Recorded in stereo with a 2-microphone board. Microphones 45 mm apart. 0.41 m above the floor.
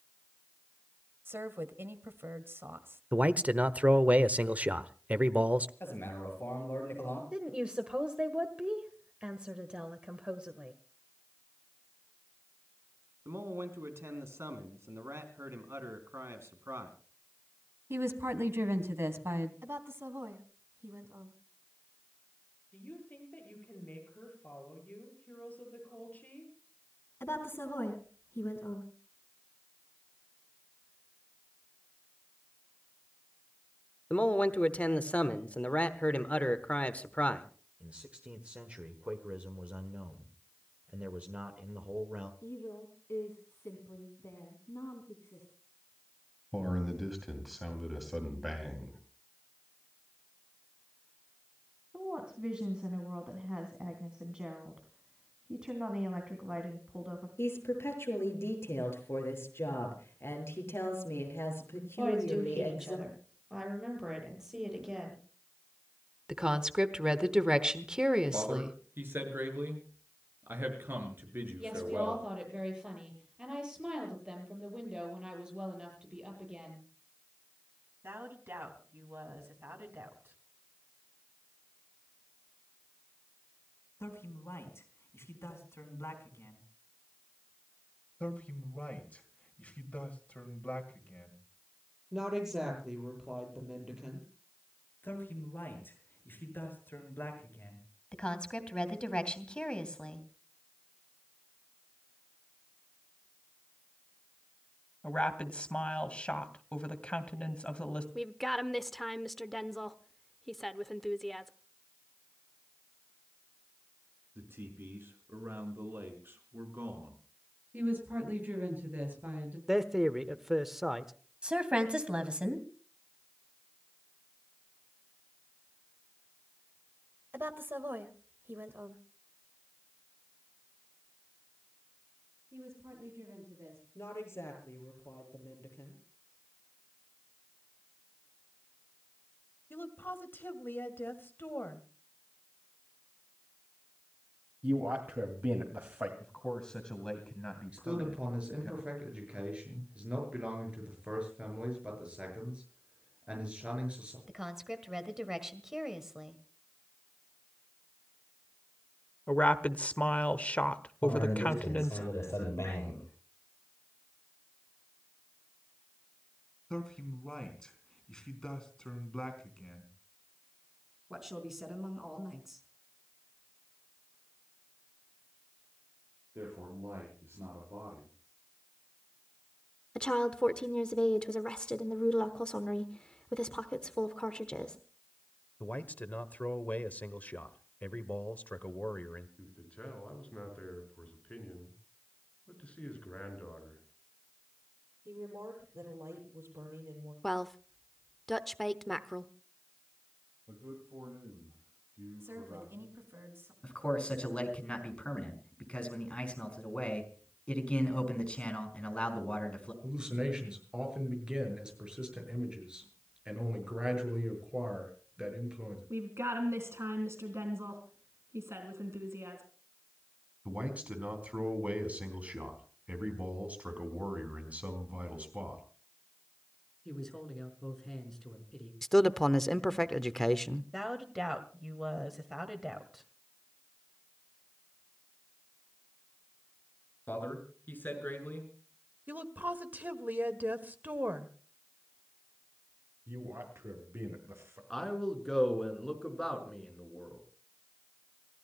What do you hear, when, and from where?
1.2 s a woman speaking: 60° right (ahead or behind), 1.7 m
3.1 s a man speaking: 35° right (ahead or behind), 0.9 m
5.8 s a man speaking: 60° left (ahead or behind), 8.5 m
7.3 s a woman speaking: 25° right (ahead or behind), 1.5 m
13.2 s a man speaking: 75° right (ahead or behind), 3.5 m
17.9 s a woman speaking: 70° right (ahead or behind), 3 m
19.6 s a woman speaking: 65° right (ahead or behind), 3 m
22.7 s a woman speaking: 40° left (ahead or behind), 8.5 m
27.2 s a woman speaking: 75° left (ahead or behind), 4 m
34.1 s a man speaking: 30° left (ahead or behind), 1.2 m
37.8 s a man speaking: 35° right (ahead or behind), 1.7 m
42.4 s a woman speaking: 75° left (ahead or behind), 4 m
46.5 s a man speaking: centre (ahead or behind), 3 m
51.9 s a woman speaking: 20° right (ahead or behind), 3 m
57.4 s a woman speaking: 70° left (ahead or behind), 6.5 m
62.0 s a woman speaking: 10° right (ahead or behind), 9.5 m
66.3 s a woman speaking: 20° right (ahead or behind), 1.3 m
68.3 s a man speaking: 55° right (ahead or behind), 6.5 m
71.6 s a woman speaking: 15° right (ahead or behind), 9 m
78.0 s a woman speaking: 65° right (ahead or behind), 4 m
84.0 s a man speaking: 70° left (ahead or behind), 4.5 m
88.2 s a man speaking: 35° left (ahead or behind), 2.5 m
92.1 s a woman speaking: 10° right (ahead or behind), 8.5 m
95.0 s a man speaking: 50° left (ahead or behind), 6.5 m
98.1 s a woman speaking: 20° left (ahead or behind), 3 m
105.0 s a woman speaking: 25° left (ahead or behind), 2.5 m
108.2 s a woman speaking: centre (ahead or behind), 0.9 m
114.3 s a man speaking: 55° right (ahead or behind), 5 m
117.7 s a woman speaking: 40° right (ahead or behind), 9 m
119.7 s a man speaking: 10° right (ahead or behind), 1.2 m
121.4 s a woman speaking: 20° right (ahead or behind), 2.5 m
127.3 s a woman speaking: 55° right (ahead or behind), 1.8 m
132.5 s a woman speaking: 75° right (ahead or behind), 9.5 m
133.9 s a woman speaking: 75° left (ahead or behind), 7.5 m
139.7 s a woman speaking: 50° left (ahead or behind), 2.5 m
144.6 s a man speaking: 50° right (ahead or behind), 2.5 m
146.2 s a man speaking: 20° left (ahead or behind), 2 m
147.7 s a man speaking: 25° right (ahead or behind), 7 m
154.3 s a woman speaking: 10° right (ahead or behind), 1.6 m
159.3 s a woman speaking: 30° left (ahead or behind), 1.1 m
161.0 s a man speaking: 85° left, 9 m
166.7 s a man speaking: 20° left (ahead or behind), 3.5 m
171.1 s a woman speaking: 5° right (ahead or behind), 4.5 m
176.3 s a man speaking: 60° right (ahead or behind), 7.5 m
179.9 s a woman speaking: 20° left (ahead or behind), 1.1 m
185.6 s a man speaking: 35° left (ahead or behind), 1.2 m
189.4 s a man speaking: 30° left (ahead or behind), 6 m
195.1 s a woman speaking: 75° right (ahead or behind), 9.5 m
197.2 s a woman speaking: centre (ahead or behind), 0.8 m
200.5 s a man speaking: 75° right (ahead or behind), 9 m
202.2 s a woman speaking: 65° right (ahead or behind), 6 m
203.6 s a man speaking: 25° left (ahead or behind), 5 m
209.8 s a man speaking: 20° right (ahead or behind), 7.5 m
215.9 s a woman speaking: 80° right, 3.5 m
220.4 s a man speaking: 30° right (ahead or behind), 4 m
226.8 s a man speaking: 10° left (ahead or behind), 5 m
228.8 s a man speaking: 5° left (ahead or behind), 0.8 m
230.7 s a woman speaking: 5° right (ahead or behind), 1.7 m
237.1 s a man speaking: 45° left (ahead or behind), 7 m
239.1 s a woman speaking: 45° right (ahead or behind), 1.9 m
243.1 s a man speaking: 75° right (ahead or behind), 7 m
244.7 s a man speaking: 10° left (ahead or behind), 5 m